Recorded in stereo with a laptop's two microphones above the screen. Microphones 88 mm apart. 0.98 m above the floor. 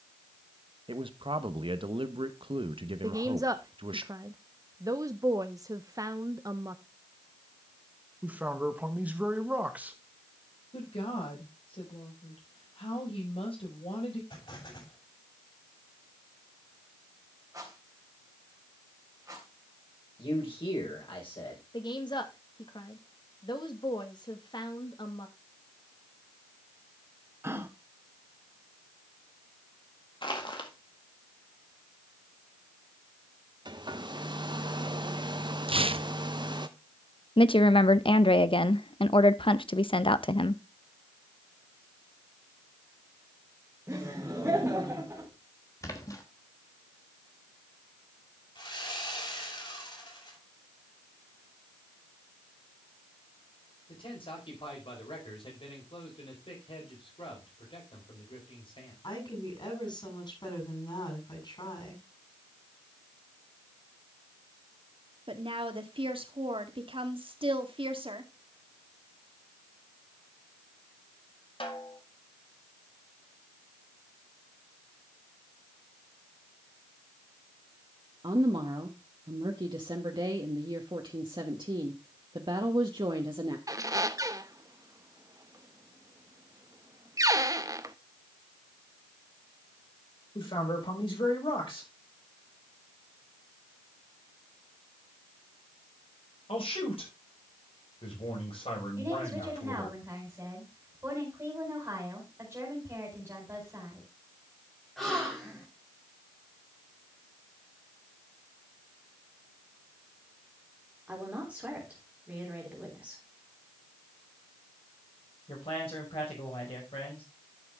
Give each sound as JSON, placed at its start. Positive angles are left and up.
{"t": 0.9, "sound": "a man speaking", "side_deg": -65, "distance_m": 0.9}
{"t": 3.0, "sound": "a woman speaking", "side_deg": -40, "distance_m": 0.6}
{"t": 8.2, "sound": "a man speaking", "side_deg": -15, "distance_m": 1.1}
{"t": 10.7, "sound": "a woman speaking", "side_deg": 80, "distance_m": 5.5}
{"t": 14.3, "sound": "an explosion", "side_deg": 65, "distance_m": 7.5}
{"t": 17.5, "sound": "a rattle", "side_deg": -35, "distance_m": 3.5}
{"t": 20.2, "sound": "a man speaking", "side_deg": 65, "distance_m": 5.0}
{"t": 21.7, "sound": "a woman speaking", "side_deg": 50, "distance_m": 1.8}
{"t": 27.4, "sound": "a gasp", "side_deg": -25, "distance_m": 1.3}
{"t": 30.2, "sound": "crushing", "side_deg": 55, "distance_m": 1.8}
{"t": 33.6, "sound": "a hair dryer", "side_deg": -55, "distance_m": 0.8}
{"t": 35.7, "sound": "tearing paper", "side_deg": -70, "distance_m": 0.6}
{"t": 37.4, "sound": "a woman speaking", "side_deg": 65, "distance_m": 0.6}
{"t": 43.9, "sound": "laughter", "side_deg": -30, "distance_m": 3.5}
{"t": 45.8, "sound": "a splash", "side_deg": 35, "distance_m": 1.3}
{"t": 48.5, "sound": "sawing", "side_deg": 60, "distance_m": 6.0}
{"t": 53.9, "sound": "a man speaking", "side_deg": 65, "distance_m": 4.5}
{"t": 59.0, "sound": "a woman speaking", "side_deg": 55, "distance_m": 7.5}
{"t": 65.3, "sound": "a woman speaking", "side_deg": -65, "distance_m": 1.7}
{"t": 71.6, "sound": "a snare drum", "side_deg": 70, "distance_m": 1.8}
{"t": 78.2, "sound": "a woman speaking", "side_deg": -55, "distance_m": 1.2}
{"t": 83.7, "sound": "a squeak", "side_deg": -35, "distance_m": 0.8}
{"t": 90.3, "sound": "a man speaking", "side_deg": 65, "distance_m": 5.0}
{"t": 96.5, "sound": "a man speaking", "side_deg": 75, "distance_m": 5.0}
{"t": 99.0, "sound": "a woman speaking", "side_deg": -30, "distance_m": 4.5}
{"t": 105.0, "sound": "a gasp", "side_deg": 0, "distance_m": 3.0}
{"t": 111.1, "sound": "a woman speaking", "side_deg": -15, "distance_m": 3.5}
{"t": 115.5, "sound": "a man speaking", "side_deg": 75, "distance_m": 5.0}